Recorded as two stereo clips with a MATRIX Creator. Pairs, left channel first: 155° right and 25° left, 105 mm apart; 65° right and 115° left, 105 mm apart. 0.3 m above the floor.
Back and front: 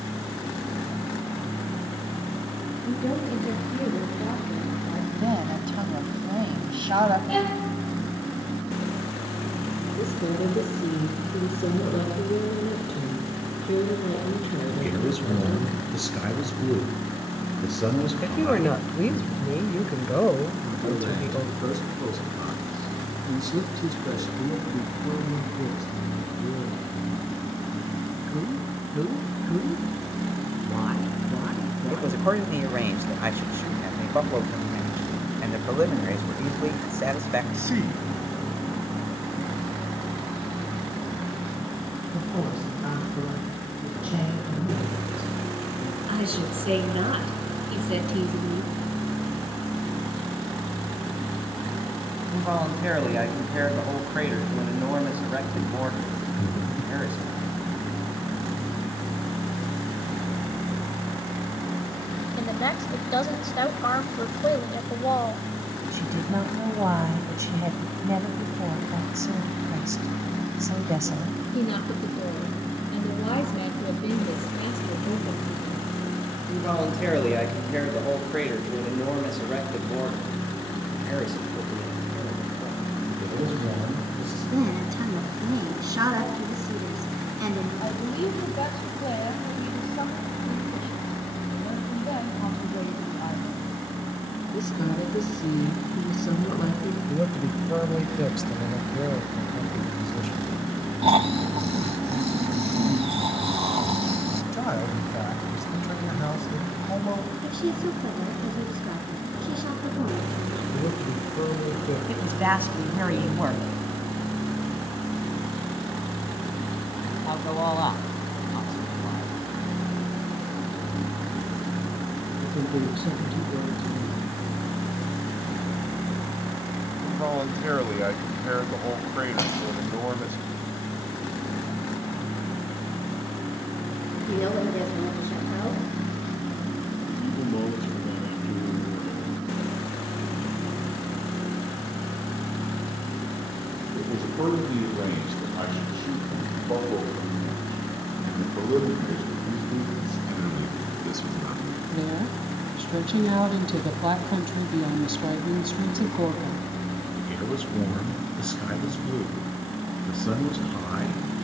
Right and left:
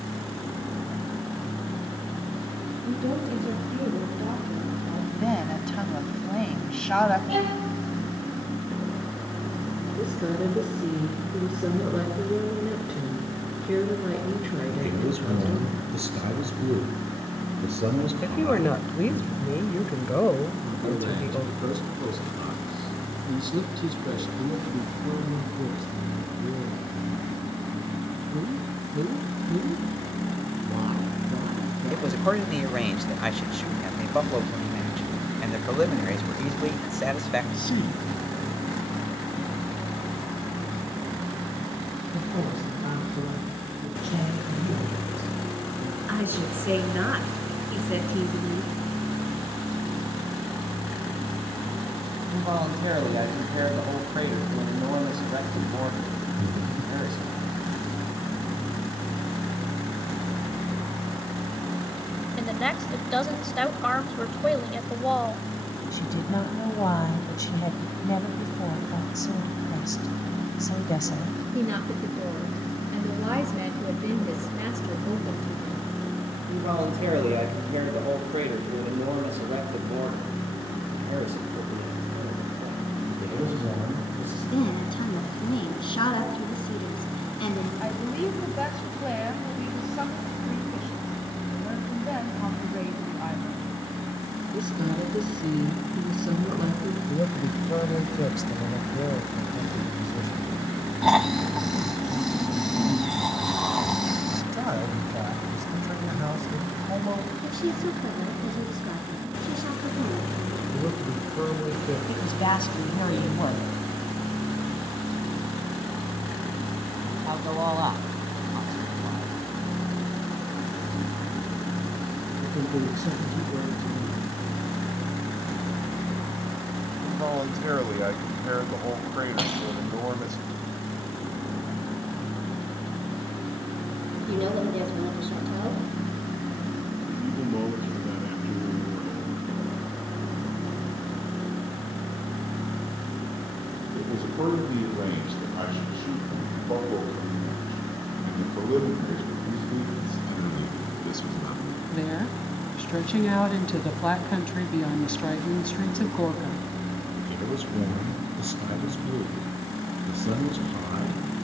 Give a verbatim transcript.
You don't interfere with water. And then a tongue of flame shot up. The spot of the sea seemed somewhat like the world of Neptune. Here the lightning tried. The air was warm, the sky was blue. The sun was hot. If you are not pleased with me, you can go. He ran to the first post box and slipped his brush directly firmly fixed in the grill. Who? Who? Who? Why? Why? Why? It was accordingly arranged that I should shoot at a buffalo killing match, and the preliminaries were easily and satisfactory. See. Of course, Uncle, I should say not, effectively. Involuntarily, I compared the whole crater to an enormous erected mortar. In comparison. In the next, a dozen stout arms were toiling at the wall. She did not know why, but she had never before felt so depressed, so desolate. He knocked at the door, and the wise man who had been his master opened to him. Involuntarily, I compared the whole crater to an enormous erected mortar. In comparison with the terrible fall. The air was warm. Then a tongue of flame shot up through the cedars, and in... I believe your best plan will be to summon the three wishes, and learn from them how to raise the island. This god of the sea, who was somewhat like the... You have to be firmly fixed in an very uncomfortable position. The child, in fact, was entering the house with Homo... If she is so clever, as you describe her, she shall perform the change. You have to be firmly fixed. It was vastly wearying work. I'll go all out, Officer replied. I can do seventy words a minute. Involuntarily, I compared the whole crater to an enormous... You know when the gentleman at the chateau? The evil moments of that afternoon were over. It was accordingly arranged that I should shoot him a buffalo killing match, and the preliminaries were easily and unneeded. This was not needed. There, stretching out into the flat country beyond the straggling streets of Gorka. The air was warm, the sky was blue, the sun was high,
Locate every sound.
2.9 s a woman speaking: 135° left, 7 m; by 5.0 s 125° left, 7.5 m
5.1 s a woman speaking: 15° left, 2 m
7.3 s a violin: 120° left, 7 m
10.0 s a woman speaking: 170° right, 3.5 m
14.7 s a man speaking: 110° left, 4.5 m
18.2 s a woman speaking: 105° right, 0.9 m
20.6 s a man speaking: 75° left, 3.5 m
24.4 s a man speaking: 150° left, 3 m
28.3 s a man speaking: 100° left, 3 m
31.9 s a man speaking: 30° left, 0.9 m
37.5 s a man speaking: 40° right, 2 m
42.1 s a man speaking: 100° left, 10 m
46.1 s a woman speaking: 45° left, 4 m
52.3 s a man speaking: 95° left, 2 m
56.4 s breathing: 155° left, 2.5 m
62.4 s a woman speaking: 150° right, 1.1 m
65.9 s a woman speaking: 30° right, 1.8 m
71.5 s a woman speaking: 175° left, 4.5 m
76.5 s a man speaking: 115° left, 6 m
83.1 s a man speaking: 45° left, 8.5 m
84.4 s a woman speaking: 30° right, 3.5 m
87.8 s a woman speaking: 165° right, 2 m
94.5 s a woman speaking: 155° left, 3.5 m
97.1 s a man speaking: 75° right, 1.2 m
101.0 s snoring: 30° left, 0.8 m
104.5 s a man speaking: 155° left, 2 m
107.4 s a woman speaking: 65° left, 4.5 m
110.7 s a man speaking: 150° right, 2.5 m
112.1 s a man speaking: 45° right, 2.5 m
117.3 s a man speaking: 160° left, 1.7 m
122.4 s a man speaking: 55° left, 4 m
127.0 s a man speaking: 80° left, 1.2 m
129.4 s cutlery clinking: 140° left, 5 m
134.3 s a woman speaking: 135° left, 5.5 m
137.1 s a man speaking: 175° right, 3 m
143.9 s a man speaking: 70° left, 9 m
150.3 s a man speaking: 25° right, 2.5 m
151.9 s a woman speaking: 10° left, 1.7 m
157.2 s a man speaking: 120° left, 4.5 m